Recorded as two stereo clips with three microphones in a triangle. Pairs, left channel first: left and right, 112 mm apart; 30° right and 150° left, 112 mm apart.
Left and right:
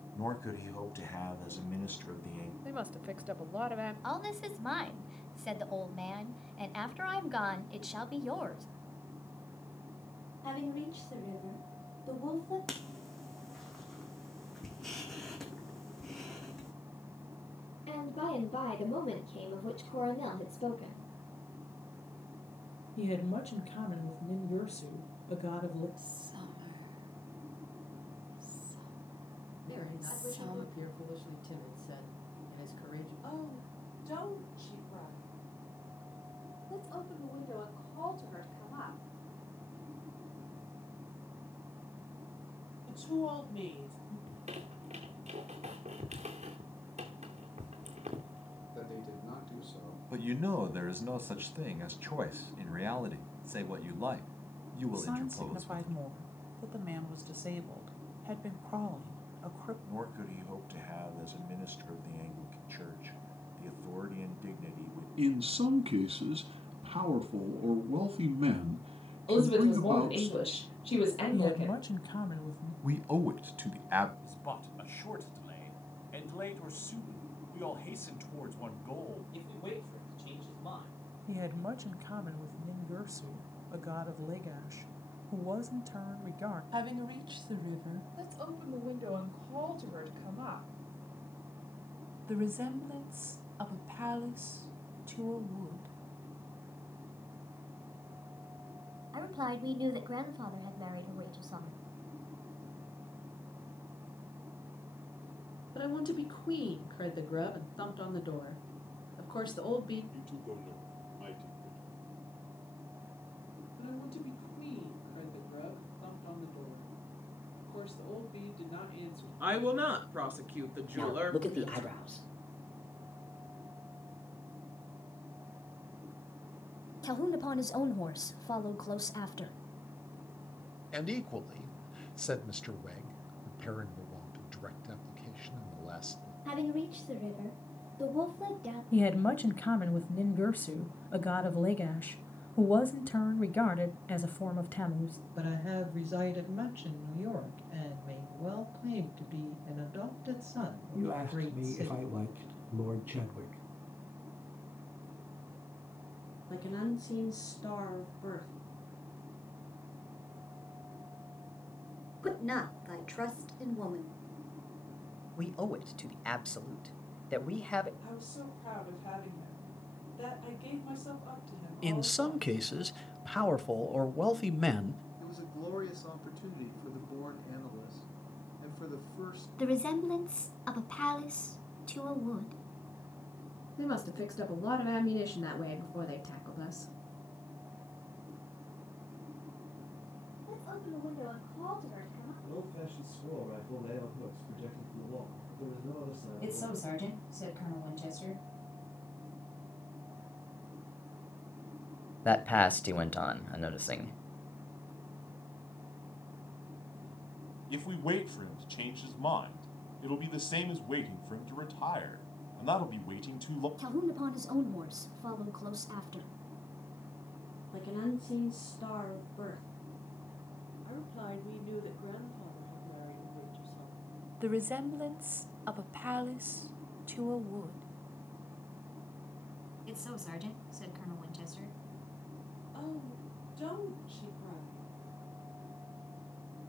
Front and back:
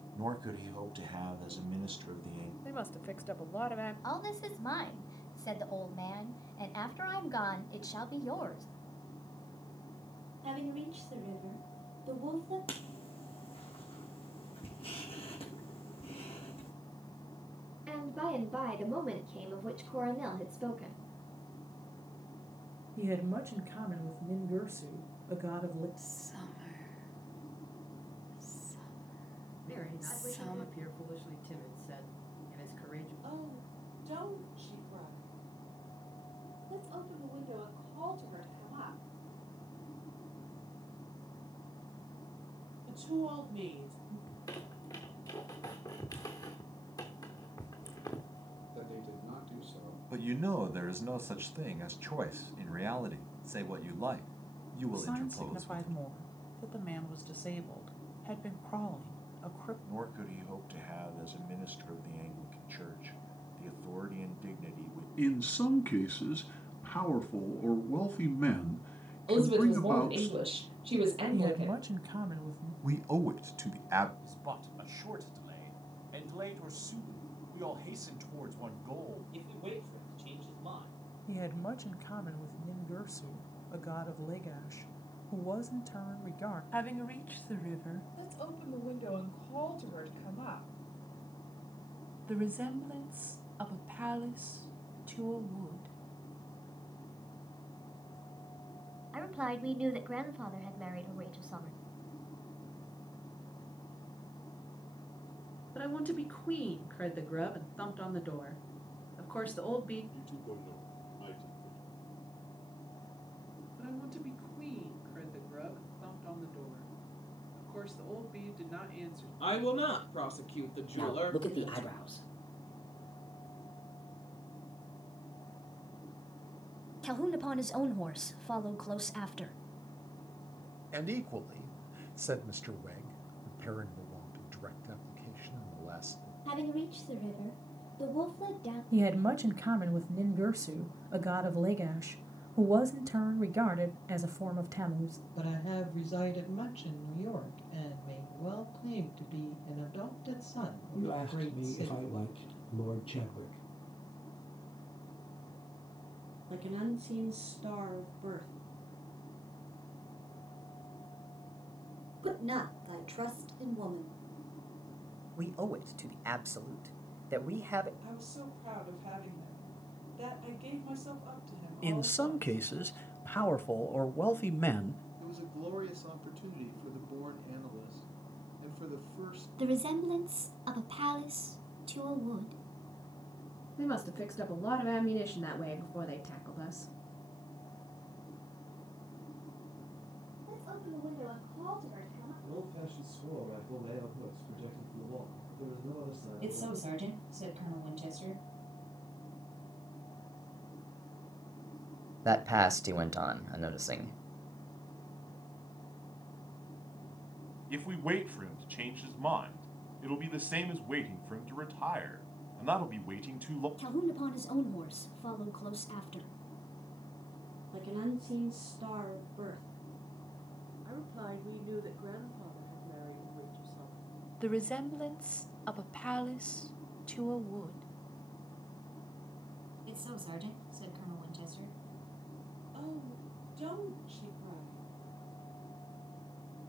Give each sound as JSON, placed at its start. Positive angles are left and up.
{"t": 0.1, "sound": "a man speaking", "azimuth_deg": 130, "distance_m": 2.0}
{"t": 2.6, "sound": "a woman speaking", "azimuth_deg": -45, "distance_m": 0.9}
{"t": 4.0, "sound": "a woman speaking", "azimuth_deg": -5, "distance_m": 1.8}
{"t": 10.4, "sound": "a woman speaking", "azimuth_deg": 150, "distance_m": 8.0}
{"t": 12.7, "sound": "writing", "azimuth_deg": 5, "distance_m": 2.5}
{"t": 17.9, "sound": "a woman speaking", "azimuth_deg": 70, "distance_m": 4.0}
{"t": 23.0, "sound": "a woman speaking", "azimuth_deg": 85, "distance_m": 4.5}
{"t": 26.0, "sound": "whispering", "azimuth_deg": -115, "distance_m": 1.9}
{"t": 29.7, "sound": "a man speaking", "azimuth_deg": 40, "distance_m": 4.0}
{"t": 33.2, "sound": "a woman speaking", "azimuth_deg": 150, "distance_m": 9.0}
{"t": 36.7, "sound": "a woman speaking", "azimuth_deg": 150, "distance_m": 7.0}
{"t": 42.9, "sound": "a woman speaking", "azimuth_deg": 125, "distance_m": 8.5}
{"t": 44.3, "sound": "a squeak", "azimuth_deg": -85, "distance_m": 2.0}
{"t": 48.8, "sound": "a man speaking", "azimuth_deg": 140, "distance_m": 7.0}
{"t": 50.1, "sound": "a man speaking", "azimuth_deg": -150, "distance_m": 1.7}
{"t": 54.9, "sound": "a woman speaking", "azimuth_deg": -70, "distance_m": 1.2}
{"t": 59.9, "sound": "a man speaking", "azimuth_deg": -145, "distance_m": 1.5}
{"t": 65.2, "sound": "a man speaking", "azimuth_deg": -90, "distance_m": 1.9}
{"t": 69.3, "sound": "a woman speaking", "azimuth_deg": 120, "distance_m": 8.0}
{"t": 71.3, "sound": "a woman speaking", "azimuth_deg": 120, "distance_m": 1.4}
{"t": 72.8, "sound": "a man speaking", "azimuth_deg": -155, "distance_m": 1.4}
{"t": 74.2, "sound": "a man speaking", "azimuth_deg": 140, "distance_m": 1.7}
{"t": 79.3, "sound": "a man speaking", "azimuth_deg": 140, "distance_m": 7.5}
{"t": 81.3, "sound": "a woman speaking", "azimuth_deg": -60, "distance_m": 1.1}
{"t": 86.7, "sound": "a woman speaking", "azimuth_deg": -95, "distance_m": 1.4}
{"t": 88.2, "sound": "a woman speaking", "azimuth_deg": -40, "distance_m": 5.5}
{"t": 92.3, "sound": "a woman speaking", "azimuth_deg": -145, "distance_m": 1.5}
{"t": 99.1, "sound": "a woman speaking", "azimuth_deg": -130, "distance_m": 2.0}
{"t": 105.8, "sound": "a woman speaking", "azimuth_deg": 45, "distance_m": 4.0}
{"t": 110.1, "sound": "a man speaking", "azimuth_deg": 10, "distance_m": 6.0}
{"t": 113.8, "sound": "a woman speaking", "azimuth_deg": 65, "distance_m": 4.5}
{"t": 119.4, "sound": "a woman speaking", "azimuth_deg": -20, "distance_m": 3.5}
{"t": 121.0, "sound": "a man speaking", "azimuth_deg": 10, "distance_m": 5.5}
{"t": 127.0, "sound": "a woman speaking", "azimuth_deg": 50, "distance_m": 1.3}
{"t": 130.9, "sound": "a man speaking", "azimuth_deg": 160, "distance_m": 0.9}
{"t": 136.4, "sound": "a woman speaking", "azimuth_deg": 0, "distance_m": 5.0}
{"t": 138.9, "sound": "a woman speaking", "azimuth_deg": 145, "distance_m": 1.2}
{"t": 145.3, "sound": "a woman speaking", "azimuth_deg": -20, "distance_m": 4.5}
{"t": 150.9, "sound": "a man speaking", "azimuth_deg": -20, "distance_m": 2.5}
{"t": 156.5, "sound": "a woman speaking", "azimuth_deg": 145, "distance_m": 3.5}
{"t": 162.2, "sound": "a woman speaking", "azimuth_deg": 170, "distance_m": 3.5}
{"t": 165.4, "sound": "a man speaking", "azimuth_deg": 160, "distance_m": 1.0}
{"t": 168.0, "sound": "a woman speaking", "azimuth_deg": 130, "distance_m": 6.5}
{"t": 171.8, "sound": "a man speaking", "azimuth_deg": 0, "distance_m": 0.9}
{"t": 175.2, "sound": "a man speaking", "azimuth_deg": 135, "distance_m": 2.5}
{"t": 179.6, "sound": "a woman speaking", "azimuth_deg": 170, "distance_m": 2.0}
{"t": 183.8, "sound": "a woman speaking", "azimuth_deg": 30, "distance_m": 2.5}
{"t": 190.5, "sound": "a woman speaking", "azimuth_deg": 135, "distance_m": 5.5}
{"t": 192.4, "sound": "a man speaking", "azimuth_deg": 115, "distance_m": 7.0}
{"t": 196.4, "sound": "a woman speaking", "azimuth_deg": 150, "distance_m": 9.0}
{"t": 202.2, "sound": "a man speaking", "azimuth_deg": 145, "distance_m": 1.0}
{"t": 207.7, "sound": "a man speaking", "azimuth_deg": 80, "distance_m": 1.6}
{"t": 213.8, "sound": "a woman speaking", "azimuth_deg": -40, "distance_m": 2.5}
{"t": 217.7, "sound": "a woman speaking", "azimuth_deg": 130, "distance_m": 3.0}
{"t": 220.8, "sound": "a woman speaking", "azimuth_deg": 105, "distance_m": 3.5}
{"t": 224.4, "sound": "a woman speaking", "azimuth_deg": -80, "distance_m": 0.9}
{"t": 229.9, "sound": "a woman speaking", "azimuth_deg": -175, "distance_m": 3.5}
{"t": 232.7, "sound": "a woman speaking", "azimuth_deg": 135, "distance_m": 8.5}